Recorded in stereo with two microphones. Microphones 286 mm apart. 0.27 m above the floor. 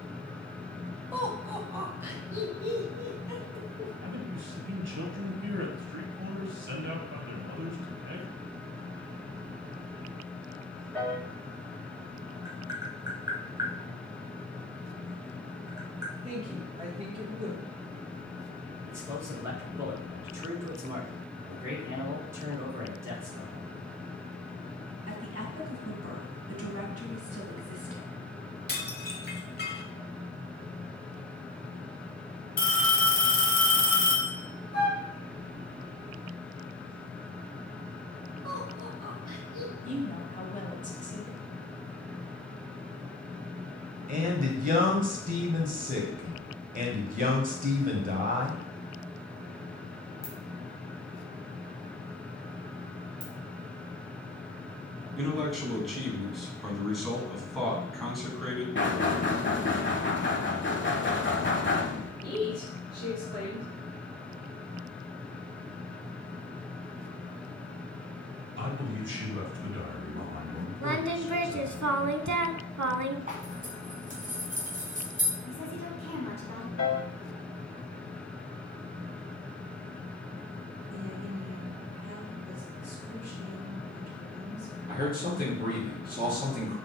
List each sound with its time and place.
1.1 s laughter: 5° right (ahead or behind), 1.4 m; by 3.9 s 10° right (ahead or behind), 3 m
4.0 s a man speaking: 45° right (ahead or behind), 1.5 m
10.9 s a piano: 5° left (ahead or behind), 4 m
12.4 s tapping: 15° right (ahead or behind), 1.5 m
16.2 s a woman speaking: 20° right (ahead or behind), 1.4 m
18.9 s a man speaking: 10° right (ahead or behind), 3 m
25.1 s a woman speaking: 55° right (ahead or behind), 2 m
28.7 s dishes clattering: 35° left (ahead or behind), 0.8 m
32.6 s a phone ringing: 30° left (ahead or behind), 1.7 m
34.7 s a flute: 35° left (ahead or behind), 2.5 m
38.4 s laughter: 60° right (ahead or behind), 1.9 m
39.8 s a woman speaking: 25° left (ahead or behind), 1.0 m
44.1 s a man speaking: 30° right (ahead or behind), 1.4 m
50.2 s a ringtone: 10° left (ahead or behind), 2.5 m
53.2 s a ringtone: 20° right (ahead or behind), 2 m
55.2 s a man speaking: centre (ahead or behind), 2.5 m
58.8 s knocking: 40° left (ahead or behind), 0.9 m
62.2 s a woman speaking: 30° left (ahead or behind), 3.5 m
68.6 s a man speaking: 40° right (ahead or behind), 2.5 m
70.8 s singing: 80° right, 0.5 m
73.3 s a zipper: 30° right (ahead or behind), 1.5 m
75.5 s a woman speaking: 20° left (ahead or behind), 3 m
76.8 s a piano: 70° left (ahead or behind), 1.1 m
80.9 s a woman speaking: 50° right (ahead or behind), 2.5 m
84.9 s a man speaking: 30° left (ahead or behind), 3.5 m